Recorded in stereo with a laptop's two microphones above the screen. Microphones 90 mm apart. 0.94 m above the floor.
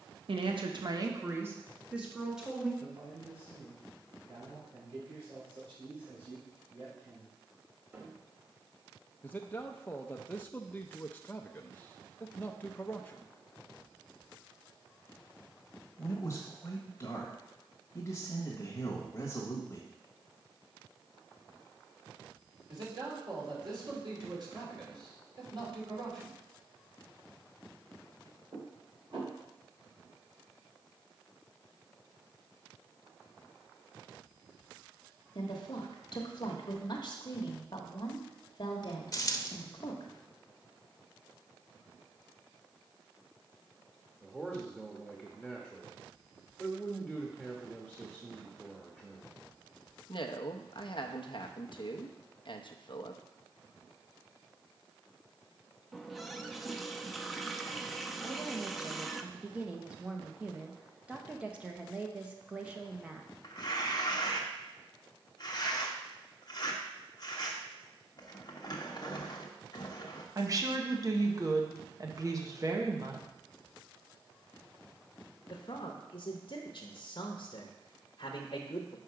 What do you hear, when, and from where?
0.3 s a woman speaking: 65° right (ahead or behind), 0.7 m; by 2.7 s 5° right (ahead or behind), 1.6 m
2.8 s a man speaking: 80° right, 3.5 m
7.9 s a cupboard door: 30° right (ahead or behind), 1.9 m
9.2 s a man speaking: 20° left (ahead or behind), 0.5 m
16.0 s a man speaking: 25° left (ahead or behind), 1.3 m
22.7 s a man speaking: 55° right (ahead or behind), 2.5 m
28.5 s dishes clattering: 65° right (ahead or behind), 2.5 m
35.4 s a woman speaking: 50° left (ahead or behind), 1.2 m
39.1 s a dropped coin: 40° left (ahead or behind), 0.7 m
44.2 s a man speaking: 5° right (ahead or behind), 1.1 m
50.1 s a woman speaking: 60° left (ahead or behind), 0.7 m
55.9 s a running tap: centre (ahead or behind), 0.6 m
58.2 s a woman speaking: 15° right (ahead or behind), 0.8 m
63.4 s tearing paper: 45° left (ahead or behind), 0.9 m
70.3 s a woman speaking: 40° right (ahead or behind), 0.8 m
75.5 s a man speaking: 65° left (ahead or behind), 0.9 m